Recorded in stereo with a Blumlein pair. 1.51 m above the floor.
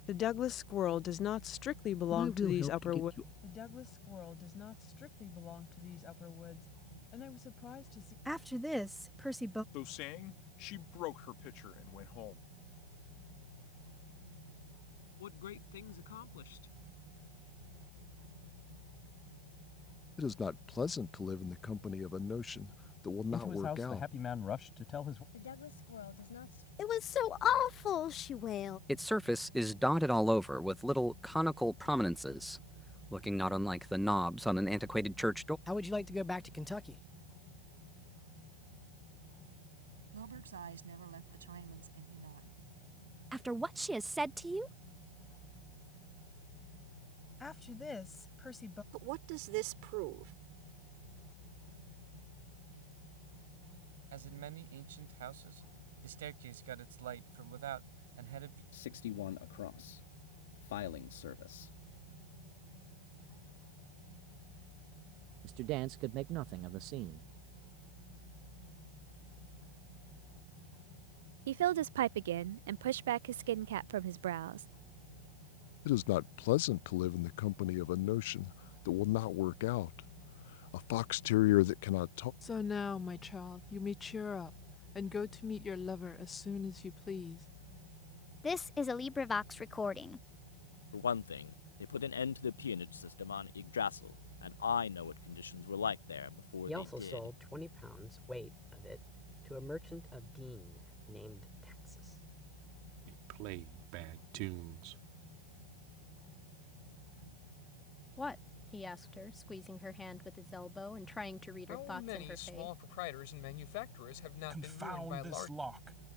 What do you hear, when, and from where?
0.1 s a woman speaking: 30° left
2.1 s a woman speaking: 20° left
3.4 s a woman speaking: 25° left
8.2 s a woman speaking: straight ahead
9.7 s a man speaking: 40° left
15.2 s a woman speaking: 60° left
20.2 s a man speaking: 15° left
23.3 s a man speaking: 25° left
25.3 s a woman speaking: 65° left
26.8 s a woman speaking: 30° left
28.9 s a man speaking: straight ahead
35.7 s a man speaking: 5° left
40.1 s a woman speaking: 70° right
43.3 s a woman speaking: 5° right
47.4 s a woman speaking: 10° left
48.9 s a woman speaking: 45° right
54.1 s a man speaking: 60° right
58.7 s a man speaking: 55° left
65.4 s a man speaking: 40° right
71.5 s a woman speaking: 60° right
75.8 s a man speaking: 50° left
82.4 s a woman speaking: 15° left
88.4 s a woman speaking: 15° left
90.9 s a man speaking: 70° left
96.7 s a man speaking: 5° left
103.1 s a man speaking: 45° right
108.2 s a woman speaking: 10° left
111.7 s a man speaking: 50° left
114.5 s a man speaking: 5° right